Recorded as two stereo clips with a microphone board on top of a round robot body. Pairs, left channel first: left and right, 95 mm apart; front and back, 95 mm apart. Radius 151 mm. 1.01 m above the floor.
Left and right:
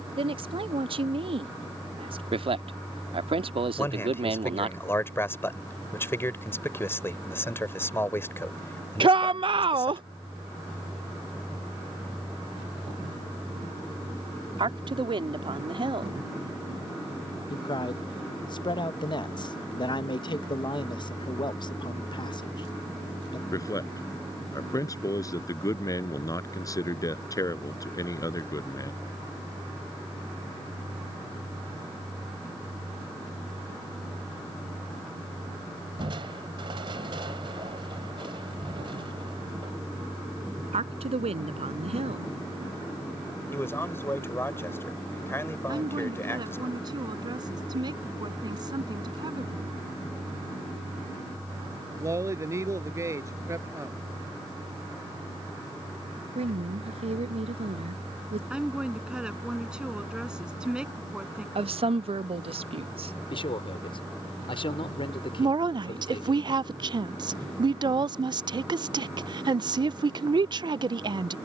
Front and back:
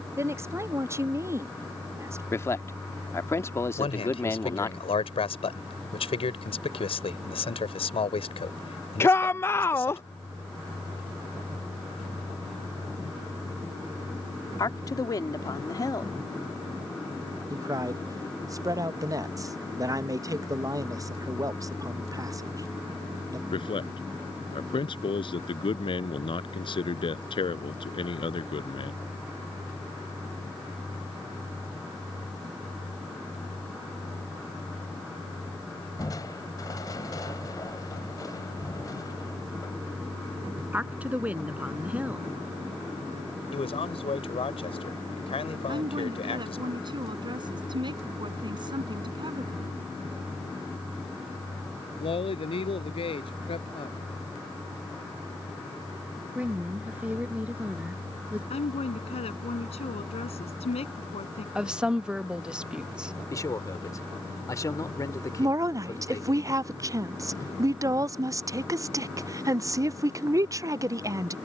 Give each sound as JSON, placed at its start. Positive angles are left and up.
{"t": 0.2, "sound": "a woman speaking", "azimuth_deg": -115}
{"t": 2.3, "sound": "a man speaking", "azimuth_deg": -65}
{"t": 3.8, "sound": "a man speaking", "azimuth_deg": 25}
{"t": 9.0, "sound": "a shout", "azimuth_deg": -65}
{"t": 14.6, "sound": "a woman speaking", "azimuth_deg": -55}
{"t": 17.5, "sound": "a man speaking", "azimuth_deg": 125}
{"t": 23.5, "sound": "a man speaking", "azimuth_deg": 35}
{"t": 36.0, "sound": "crushing", "azimuth_deg": -60}
{"t": 40.7, "sound": "a woman speaking", "azimuth_deg": -105}
{"t": 43.5, "sound": "a man speaking", "azimuth_deg": 25}
{"t": 45.7, "sound": "a woman speaking", "azimuth_deg": -135}
{"t": 52.0, "sound": "a man speaking", "azimuth_deg": -30}
{"t": 56.4, "sound": "a woman speaking", "azimuth_deg": -105}
{"t": 58.5, "sound": "a woman speaking", "azimuth_deg": -10}
{"t": 61.5, "sound": "a woman speaking", "azimuth_deg": -100}
{"t": 63.3, "sound": "a man speaking", "azimuth_deg": 60}
{"t": 65.4, "sound": "a woman speaking", "azimuth_deg": -125}